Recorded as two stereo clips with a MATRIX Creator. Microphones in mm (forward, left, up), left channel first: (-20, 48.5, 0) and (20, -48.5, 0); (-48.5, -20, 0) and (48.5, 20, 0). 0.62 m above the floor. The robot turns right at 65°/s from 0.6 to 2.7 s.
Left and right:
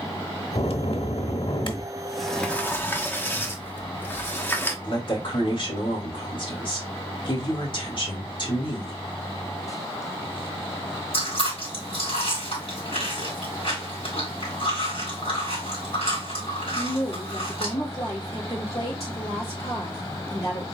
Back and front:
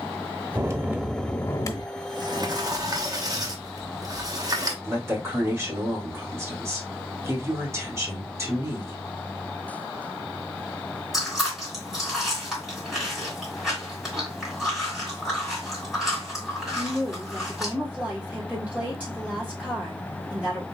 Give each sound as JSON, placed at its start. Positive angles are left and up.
{"t": 0.6, "sound": "a bell", "azimuth_deg": 80, "distance_m": 0.9}
{"t": 2.0, "sound": "a sliding door", "azimuth_deg": 5, "distance_m": 0.9}
{"t": 4.8, "sound": "a woman speaking", "azimuth_deg": 85, "distance_m": 2.5}
{"t": 11.1, "sound": "chewing", "azimuth_deg": 110, "distance_m": 3.5}
{"t": 16.8, "sound": "a woman speaking", "azimuth_deg": 100, "distance_m": 2.5}